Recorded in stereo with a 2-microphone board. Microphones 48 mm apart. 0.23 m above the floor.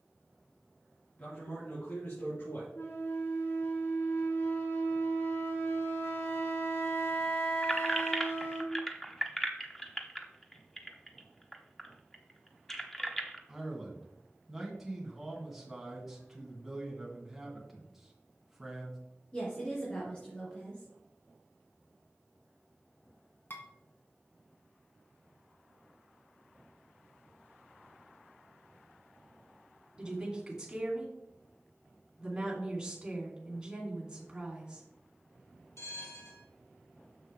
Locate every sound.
1.2 s a man speaking: 30° left (ahead or behind), 2.5 m; by 2.6 s 55° left (ahead or behind), 4 m
2.8 s a flute: 60° left (ahead or behind), 2 m
7.6 s keys jangling: 5° left (ahead or behind), 1.0 m
13.5 s a man speaking: 5° right (ahead or behind), 2.5 m
19.3 s a woman speaking: 20° left (ahead or behind), 3 m
23.5 s dishes clattering: 50° left (ahead or behind), 1.7 m
30.0 s a woman speaking: 15° right (ahead or behind), 2.5 m
35.8 s a bell: 80° left, 1.9 m